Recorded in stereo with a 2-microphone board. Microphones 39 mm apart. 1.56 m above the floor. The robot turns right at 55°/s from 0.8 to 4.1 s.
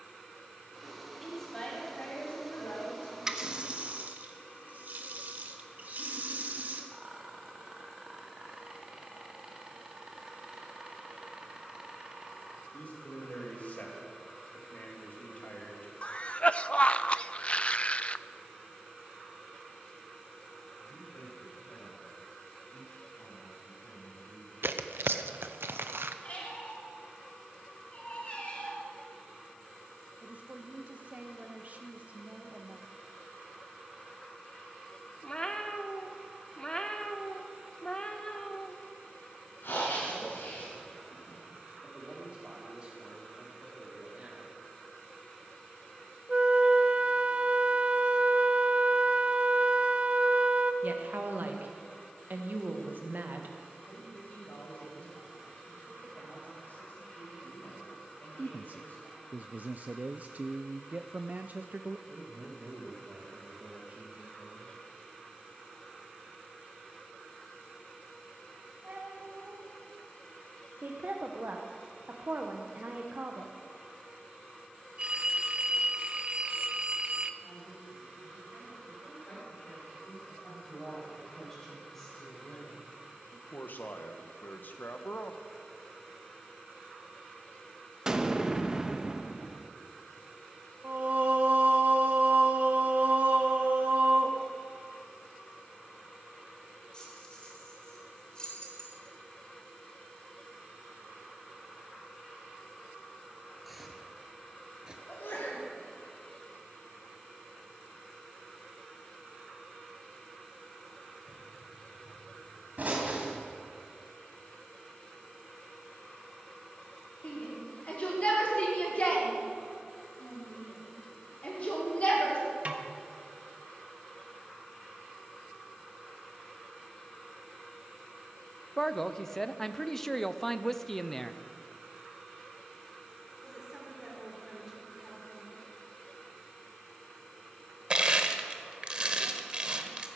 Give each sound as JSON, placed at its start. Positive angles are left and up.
{"t": 1.2, "sound": "a woman speaking", "azimuth_deg": 0, "distance_m": 5.5}
{"t": 3.3, "sound": "a running tap", "azimuth_deg": -165, "distance_m": 1.4}
{"t": 6.9, "sound": "a rattle", "side_deg": -20, "distance_m": 1.8}
{"t": 12.7, "sound": "a man speaking", "side_deg": 45, "distance_m": 3.0}
{"t": 16.0, "sound": "a cough", "side_deg": 35, "distance_m": 0.5}
{"t": 20.8, "sound": "a man speaking", "side_deg": 75, "distance_m": 8.0}
{"t": 24.6, "sound": "tearing paper", "side_deg": -80, "distance_m": 0.8}
{"t": 26.2, "sound": "a squeak", "side_deg": 40, "distance_m": 3.0}
{"t": 30.2, "sound": "a woman speaking", "side_deg": -45, "distance_m": 1.5}
{"t": 35.2, "sound": "a cat meowing", "side_deg": 25, "distance_m": 1.3}
{"t": 39.6, "sound": "breathing", "side_deg": 70, "distance_m": 7.5}
{"t": 41.8, "sound": "a man speaking", "side_deg": -30, "distance_m": 4.0}
{"t": 46.3, "sound": "a flute", "side_deg": -30, "distance_m": 0.7}
{"t": 50.8, "sound": "a woman speaking", "side_deg": -60, "distance_m": 2.0}
{"t": 53.9, "sound": "a man speaking", "side_deg": 55, "distance_m": 7.5}
{"t": 58.4, "sound": "a man speaking", "side_deg": -45, "distance_m": 0.5}
{"t": 62.1, "sound": "a man speaking", "side_deg": -45, "distance_m": 1.9}
{"t": 68.8, "sound": "a cat meowing", "side_deg": -50, "distance_m": 4.5}
{"t": 70.8, "sound": "a woman speaking", "side_deg": -55, "distance_m": 1.2}
{"t": 75.0, "sound": "a phone ringing", "side_deg": -30, "distance_m": 0.7}
{"t": 77.4, "sound": "a woman speaking", "side_deg": 35, "distance_m": 7.5}
{"t": 79.0, "sound": "a woman speaking", "side_deg": 35, "distance_m": 7.5}
{"t": 80.4, "sound": "a woman speaking", "side_deg": 10, "distance_m": 8.0}
{"t": 83.3, "sound": "a man speaking", "side_deg": 55, "distance_m": 1.3}
{"t": 88.1, "sound": "an explosion", "side_deg": -20, "distance_m": 0.8}
{"t": 90.8, "sound": "singing", "side_deg": -50, "distance_m": 1.4}
{"t": 96.9, "sound": "keys jangling", "side_deg": 25, "distance_m": 3.5}
{"t": 103.6, "sound": "footsteps", "side_deg": 0, "distance_m": 1.9}
{"t": 105.1, "sound": "a sneeze", "side_deg": 75, "distance_m": 4.0}
{"t": 111.3, "sound": "a pop", "side_deg": -45, "distance_m": 3.5}
{"t": 117.2, "sound": "a shout", "side_deg": 35, "distance_m": 4.5}
{"t": 122.7, "sound": "a snare drum", "side_deg": -40, "distance_m": 1.4}
{"t": 128.8, "sound": "a man speaking", "side_deg": 10, "distance_m": 0.7}
{"t": 133.4, "sound": "a woman speaking", "side_deg": -10, "distance_m": 4.0}
{"t": 137.9, "sound": "crushing", "side_deg": -30, "distance_m": 1.4}